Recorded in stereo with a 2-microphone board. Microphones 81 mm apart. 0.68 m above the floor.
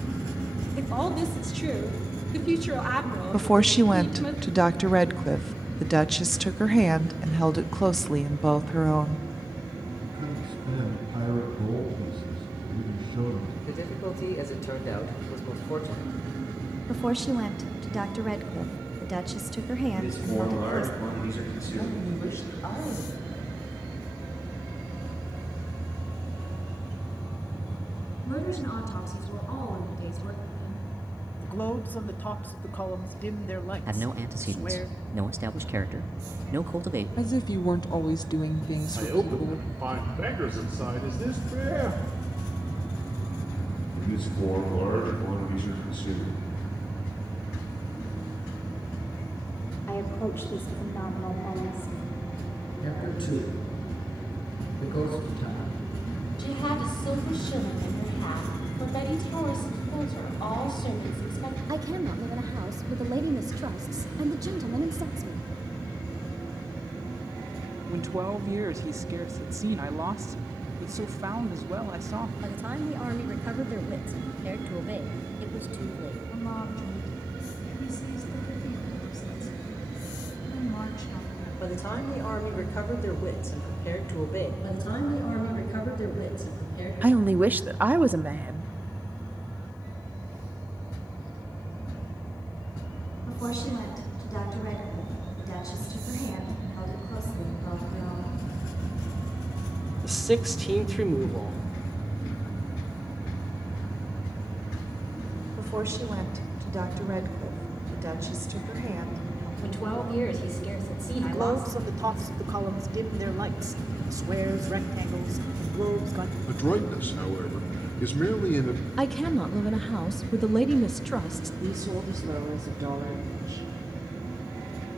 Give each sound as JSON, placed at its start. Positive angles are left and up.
{"t": 0.8, "sound": "a woman speaking", "side_deg": 0, "distance_m": 2.0}
{"t": 3.3, "sound": "a woman speaking", "side_deg": 5, "distance_m": 0.6}
{"t": 10.0, "sound": "a man speaking", "side_deg": -80, "distance_m": 4.0}
{"t": 13.7, "sound": "a man speaking", "side_deg": 40, "distance_m": 2.5}
{"t": 16.9, "sound": "a woman speaking", "side_deg": 0, "distance_m": 1.0}
{"t": 19.9, "sound": "a man speaking", "side_deg": 45, "distance_m": 9.0}
{"t": 21.8, "sound": "a woman speaking", "side_deg": 35, "distance_m": 3.5}
{"t": 28.2, "sound": "a woman speaking", "side_deg": 40, "distance_m": 6.0}
{"t": 31.4, "sound": "a man speaking", "side_deg": 25, "distance_m": 1.1}
{"t": 33.9, "sound": "a man speaking", "side_deg": -30, "distance_m": 1.0}
{"t": 37.2, "sound": "a woman speaking", "side_deg": 55, "distance_m": 0.8}
{"t": 39.0, "sound": "a man speaking", "side_deg": -20, "distance_m": 1.7}
{"t": 44.0, "sound": "a man speaking", "side_deg": 85, "distance_m": 9.0}
{"t": 49.9, "sound": "a woman speaking", "side_deg": 30, "distance_m": 1.6}
{"t": 52.8, "sound": "a man speaking", "side_deg": 80, "distance_m": 7.0}
{"t": 56.4, "sound": "a woman speaking", "side_deg": 75, "distance_m": 4.0}
{"t": 61.7, "sound": "a woman speaking", "side_deg": -50, "distance_m": 1.2}
{"t": 67.9, "sound": "a man speaking", "side_deg": -40, "distance_m": 0.8}
{"t": 72.4, "sound": "a woman speaking", "side_deg": -25, "distance_m": 1.0}
{"t": 76.3, "sound": "a woman speaking", "side_deg": 50, "distance_m": 4.0}
{"t": 81.6, "sound": "a woman speaking", "side_deg": 35, "distance_m": 3.0}
{"t": 84.6, "sound": "a woman speaking", "side_deg": 60, "distance_m": 8.0}
{"t": 87.0, "sound": "a woman speaking", "side_deg": -20, "distance_m": 0.7}
{"t": 93.3, "sound": "a woman speaking", "side_deg": 50, "distance_m": 7.0}
{"t": 100.0, "sound": "a man speaking", "side_deg": 0, "distance_m": 1.4}
{"t": 105.6, "sound": "a woman speaking", "side_deg": -35, "distance_m": 3.0}
{"t": 109.6, "sound": "a man speaking", "side_deg": 35, "distance_m": 3.0}
{"t": 111.2, "sound": "a man speaking", "side_deg": -45, "distance_m": 1.4}
{"t": 116.5, "sound": "a man speaking", "side_deg": 25, "distance_m": 1.7}
{"t": 119.0, "sound": "a woman speaking", "side_deg": 5, "distance_m": 0.9}
{"t": 121.6, "sound": "a woman speaking", "side_deg": -45, "distance_m": 1.8}